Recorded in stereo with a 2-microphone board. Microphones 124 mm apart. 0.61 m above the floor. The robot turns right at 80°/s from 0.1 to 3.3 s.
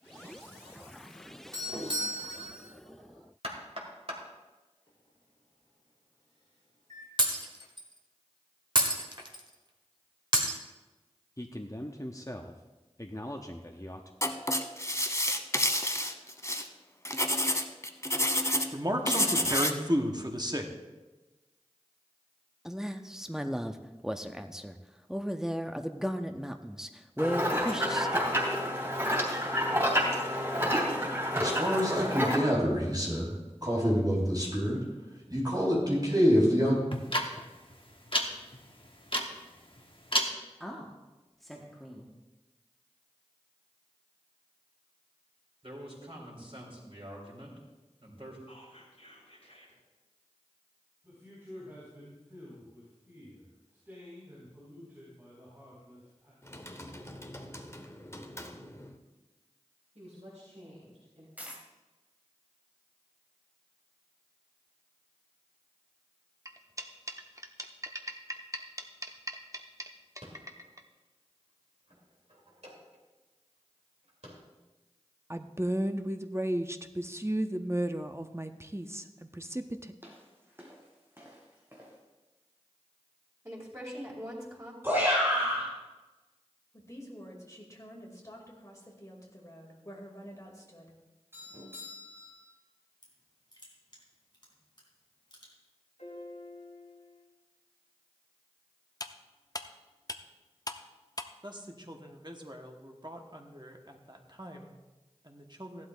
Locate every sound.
1.5 s a doorbell: 140° right, 2.5 m; by 2.6 s 55° right, 2.5 m
3.4 s knocking: 60° right (ahead or behind), 1.9 m
4.9 s a microwave: 40° left (ahead or behind), 5.5 m
7.2 s breaking glass: 40° right (ahead or behind), 1.3 m
11.4 s a man speaking: 25° left (ahead or behind), 0.6 m
14.2 s writing: 25° left (ahead or behind), 0.7 m
18.7 s a man speaking: 35° right (ahead or behind), 1.0 m
22.6 s a man speaking: 5° right (ahead or behind), 0.5 m
27.2 s dishes clattering: 25° right (ahead or behind), 3 m
31.4 s a man speaking: 35° right (ahead or behind), 4 m
36.9 s ticking: 45° left (ahead or behind), 1.1 m
40.6 s a woman speaking: centre (ahead or behind), 1.2 m
45.6 s a man speaking: 55° right (ahead or behind), 3.5 m
48.5 s whispering: 55° left (ahead or behind), 6.5 m
51.0 s a man speaking: 20° right (ahead or behind), 4 m
56.4 s typing on a keyboard: 25° left (ahead or behind), 0.7 m
60.0 s a woman speaking: 70° right (ahead or behind), 3.5 m
61.4 s a dropped coin: 15° right (ahead or behind), 1.4 m
66.5 s cutlery clinking: 30° right (ahead or behind), 0.8 m
70.2 s a rattle: 70° right (ahead or behind), 2.5 m
75.3 s a woman speaking: 25° right (ahead or behind), 0.5 m
80.0 s footsteps: 20° right (ahead or behind), 1.8 m
83.5 s a woman speaking: 25° right (ahead or behind), 2.5 m
84.8 s a shout: 20° right (ahead or behind), 6 m
86.7 s a woman speaking: 25° left (ahead or behind), 2.5 m
91.3 s a doorbell: 20° right (ahead or behind), 6 m
93.0 s crushing: 40° left (ahead or behind), 3 m
96.0 s a piano: 65° left (ahead or behind), 4.5 m
99.0 s cutlery clinking: 30° left (ahead or behind), 0.6 m
101.4 s a woman speaking: 40° right (ahead or behind), 1.1 m